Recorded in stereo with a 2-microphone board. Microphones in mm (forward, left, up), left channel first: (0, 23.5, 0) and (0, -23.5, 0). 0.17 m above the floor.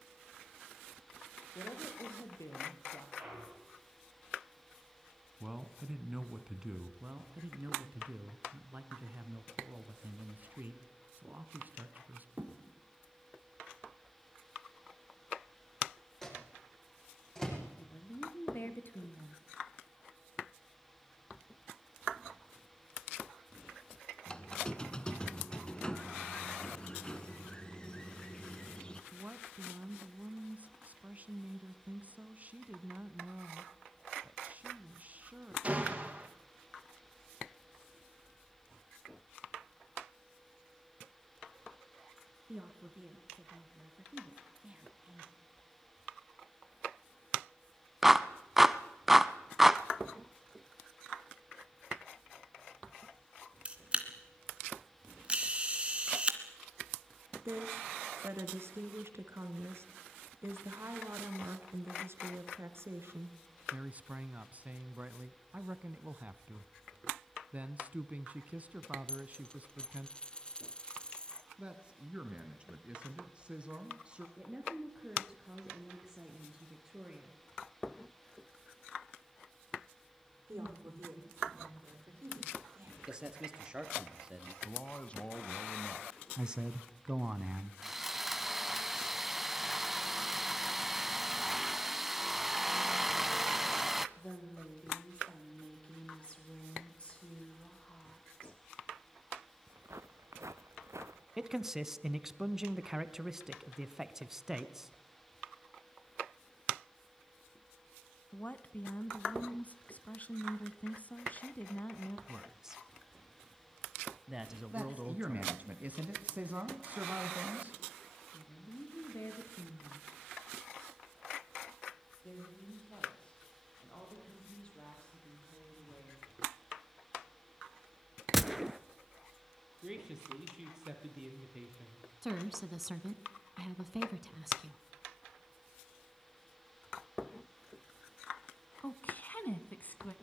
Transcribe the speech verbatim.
Whatever it had been, what? Well, I didn't know what to do. Well, I didn't know what to do. Not likely to have no quarrel with him in the street, so off we start to this pool. Leave him there between them. What beyond the woman's expression made her think so, she did not know. But she was sure. Be off with you, said Martha, for he was very angry. This, that a distinguished economist, is the high water mark in the history of taxation. Mary sprang up, saying brightly, I reckon it will have to. Then, stooping, she kissed her father as she whispered, That's your management, isn't it, César? Sir? Yet nothing occurred to cause any excitement to Victoria. Be off with you, Guess that's Mister Sharpton, said he. The law is all well enough. I said, go on, Anne. The ladies are making this room too hot. It consists in expunging the characteristic of the effective states. What beyond the woman's expression made her think so? She did not know words. That is a That's world old your trouble. Management, isn't it, César? Survive things? There between them. There's a new fight, and all the company's rafts have been carried away. Graciously, she accepted the invitation. Sir, said the servant, I have a favor to ask you. Oh, Kenneth, exclaimed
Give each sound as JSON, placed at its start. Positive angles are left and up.
{"t": 1.6, "sound": "a woman speaking", "side_deg": 70, "distance_m": 5.0}
{"t": 3.2, "sound": "a clunk", "side_deg": -10, "distance_m": 10.0}
{"t": 5.4, "sound": "a man speaking", "side_deg": -10, "distance_m": 1.9}
{"t": 7.0, "sound": "a man speaking", "side_deg": -40, "distance_m": 2.5}
{"t": 12.4, "sound": "a thud", "side_deg": -40, "distance_m": 5.0}
{"t": 16.2, "sound": "a microwave", "side_deg": 10, "distance_m": 7.0}
{"t": 17.8, "sound": "a woman speaking", "side_deg": 45, "distance_m": 2.5}
{"t": 24.3, "sound": "a squeak", "side_deg": 15, "distance_m": 1.4}
{"t": 29.1, "sound": "a woman speaking", "side_deg": -35, "distance_m": 1.3}
{"t": 35.6, "sound": "a gunshot", "side_deg": -30, "distance_m": 4.0}
{"t": 42.5, "sound": "a woman speaking", "side_deg": -25, "distance_m": 2.0}
{"t": 48.0, "sound": "a clap", "side_deg": -5, "distance_m": 1.0}
{"t": 53.6, "sound": "a camera shutter", "side_deg": -25, "distance_m": 2.5}
{"t": 57.5, "sound": "a woman speaking", "side_deg": -60, "distance_m": 3.0}
{"t": 63.7, "sound": "a man speaking", "side_deg": -30, "distance_m": 1.2}
{"t": 69.1, "sound": "a dropped coin", "side_deg": 20, "distance_m": 1.0}
{"t": 71.6, "sound": "a man speaking", "side_deg": -20, "distance_m": 1.9}
{"t": 74.4, "sound": "a woman speaking", "side_deg": -10, "distance_m": 3.0}
{"t": 80.5, "sound": "a woman speaking", "side_deg": -55, "distance_m": 9.0}
{"t": 83.1, "sound": "a man speaking", "side_deg": -20, "distance_m": 3.0}
{"t": 84.6, "sound": "a man speaking", "side_deg": 25, "distance_m": 1.4}
{"t": 86.4, "sound": "a man speaking", "side_deg": -20, "distance_m": 1.0}
{"t": 87.8, "sound": "sawing", "side_deg": -5, "distance_m": 0.7}
{"t": 94.2, "sound": "a woman speaking", "side_deg": 20, "distance_m": 6.5}
{"t": 99.7, "sound": "footsteps", "side_deg": -65, "distance_m": 1.2}
{"t": 101.4, "sound": "a man speaking", "side_deg": -10, "distance_m": 1.4}
{"t": 108.3, "sound": "a woman speaking", "side_deg": 30, "distance_m": 1.2}
{"t": 112.3, "sound": "a man speaking", "side_deg": -10, "distance_m": 1.2}
{"t": 114.7, "sound": "a man speaking", "side_deg": -30, "distance_m": 1.8}
{"t": 118.3, "sound": "a woman speaking", "side_deg": 50, "distance_m": 3.0}
{"t": 122.2, "sound": "a woman speaking", "side_deg": 25, "distance_m": 7.0}
{"t": 128.3, "sound": "a gunshot", "side_deg": -5, "distance_m": 0.6}
{"t": 129.8, "sound": "a man speaking", "side_deg": -10, "distance_m": 4.5}
{"t": 132.2, "sound": "a woman speaking", "side_deg": -5, "distance_m": 1.6}
{"t": 138.8, "sound": "a woman speaking", "side_deg": 35, "distance_m": 1.3}